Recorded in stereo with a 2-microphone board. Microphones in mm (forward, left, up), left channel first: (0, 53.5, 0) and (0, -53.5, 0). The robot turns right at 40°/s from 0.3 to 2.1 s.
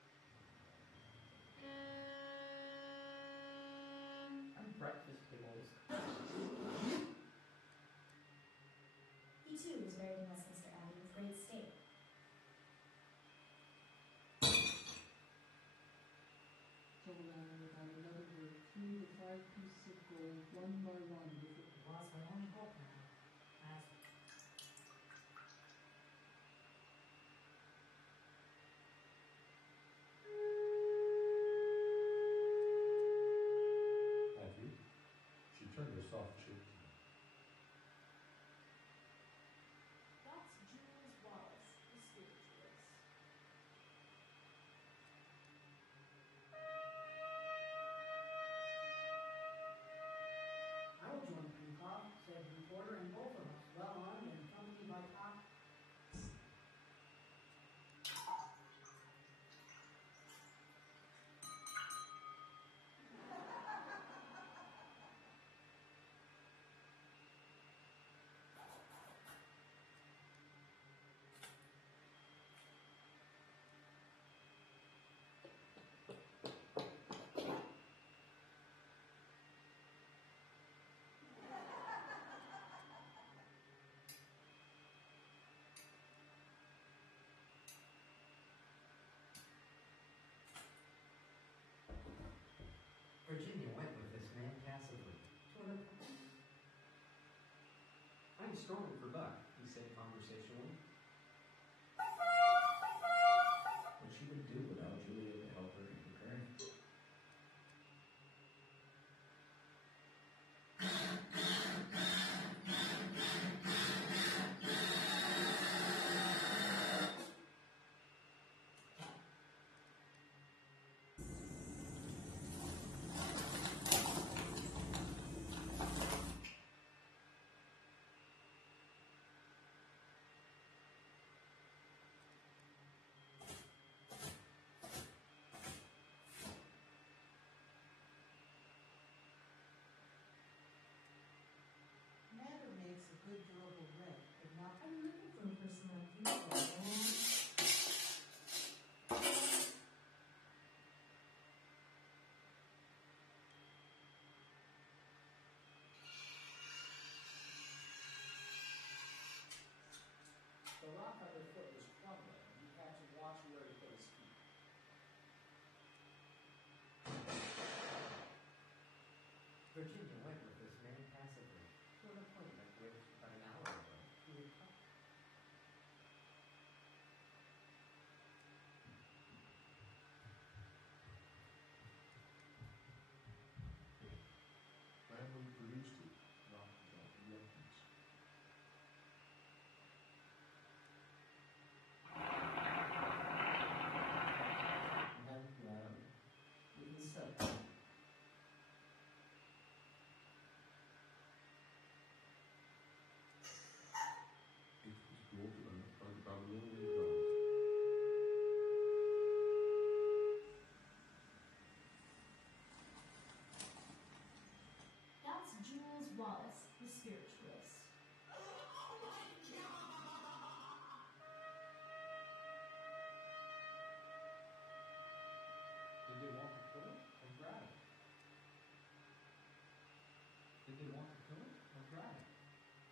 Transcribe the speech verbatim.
And breakfast pillows. He too was buried in Westminster Abbey with great state. John Allen another threw the five pieces of gold one by one with it. It was my only hope now. As Thank you. She turned her soft cheek to me. That's Jules Wallace, the spiritualist. I will join Peacock, said the reporter, and both of us, well armed and accompanied by Cock. Virginia went with this man passively. I'm strong for Buck, he said conversationally. What she would do without Julia to help her in preparing. Madder makes a good durable brick, but not. I'm looking for a person like you. The rock underfoot was crumbling, and he had to watch where he put his feet. Virginia went with this man passively to an appointment which, but an hour ago, he had come. Family produced it, not without reluctance. And um, it was so. It was brought about by the Babylonian gods. That's Jules Wallace, the spiritualist. Oh my God! Did they want to kill him or grab him? Did they want to kill him or grab him?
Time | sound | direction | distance
1.6 | a violin | 60° left (ahead or behind) | 1.0 m
4.5 | a man speaking | 45° left (ahead or behind) | 2.0 m
5.9 | a zipper | 10° right (ahead or behind) | 1.9 m
9.4 | a woman speaking | 20° right (ahead or behind) | 1.5 m
14.4 | breaking glass | 55° right (ahead or behind) | 0.5 m
17.0 | a woman speaking | 10° right (ahead or behind) | 1.5 m
21.7 | a man speaking | 25° left (ahead or behind) | 1.5 m
24.0 | dripping | 15° right (ahead or behind) | 0.6 m
30.2 | a flute | 10° left (ahead or behind) | 1.2 m
34.4 | a man speaking | 20° right (ahead or behind) | 0.9 m
40.2 | a woman speaking | 35° left (ahead or behind) | 1.2 m
46.5 | a trumpet | 5° right (ahead or behind) | 0.6 m
51.0 | a man speaking | 40° left (ahead or behind) | 1.9 m
56.1 | crumpling | 50° right (ahead or behind) | 0.9 m
58.0 | a splash | 35° left (ahead or behind) | 1.2 m
61.4 | a clink | 15° left (ahead or behind) | 1.8 m
63.0 | laughter | 10° right (ahead or behind) | 1.5 m
68.5 | a zipper | 15° left (ahead or behind) | 1.5 m
71.3 | crushing | 5° left (ahead or behind) | 0.5 m
75.4 | running footsteps | 25° left (ahead or behind) | 0.6 m
81.2 | laughter | 20° left (ahead or behind) | 2.0 m
84.1 | scissors | 25° left (ahead or behind) | 1.6 m
90.5 | crushing | 10° right (ahead or behind) | 0.8 m
91.9 | a thud | 70° left (ahead or behind) | 1.5 m
93.3 | a man speaking | 5° right (ahead or behind) | 1.4 m
96.0 | a snare drum | 25° right (ahead or behind) | 1.0 m
98.4 | a man speaking | 25° right (ahead or behind) | 1.3 m
102.0 | a violin | 20° left (ahead or behind) | 0.5 m
104.0 | a man speaking | 30° left (ahead or behind) | 1.1 m
106.6 | a cowbell | 50° left (ahead or behind) | 0.8 m
110.8 | a drill | 25° right (ahead or behind) | 1.2 m
117.2 | a snare drum | 35° left (ahead or behind) | 1.4 m
118.8 | a microwave | 5° right (ahead or behind) | 0.8 m
121.2 | crumpling | 40° right (ahead or behind) | 0.6 m
126.4 | a finger snap | 40° right (ahead or behind) | 1.5 m
133.4 | footsteps | 70° left (ahead or behind) | 0.8 m
136.4 | a pop | 40° left (ahead or behind) | 0.6 m
142.3 | a woman speaking | 10° right (ahead or behind) | 1.5 m
144.8 | a woman speaking | 25° left (ahead or behind) | 1.4 m
146.2 | writing | 15° right (ahead or behind) | 0.7 m
149.1 | a thud | 85° right | 1.1 m
155.9 | cutlery clinking | 5° left (ahead or behind) | 1.0 m
159.5 | a splash | 30° left (ahead or behind) | 0.7 m
160.8 | a man speaking | 35° right (ahead or behind) | 1.0 m
167.1 | an explosion | 15° right (ahead or behind) | 0.6 m
169.7 | a man speaking | 15° right (ahead or behind) | 1.0 m
173.7 | a clap | centre (ahead or behind) | 1.0 m
178.8 | a cupboard door | 40° left (ahead or behind) | 1.7 m
185.1 | a man speaking | 5° left (ahead or behind) | 0.9 m
192.1 | boiling | 65° left (ahead or behind) | 0.6 m
195.1 | a woman speaking | 30° left (ahead or behind) | 1.7 m
197.4 | a pop | 15° left (ahead or behind) | 1.6 m
203.4 | breathing | 35° left (ahead or behind) | 1.9 m
204.8 | a man speaking | 15° left (ahead or behind) | 1.0 m
206.8 | a flute | 15° right (ahead or behind) | 0.9 m
210.4 | crumpling | 45° right (ahead or behind) | 0.6 m
215.2 | a woman speaking | 60° left (ahead or behind) | 1.9 m
218.3 | laughter | 35° left (ahead or behind) | 1.8 m
221.2 | a trumpet | 20° right (ahead or behind) | 0.6 m
226.1 | a man speaking | 5° left (ahead or behind) | 1.1 m
230.7 | a man speaking | 5° left (ahead or behind) | 1.2 m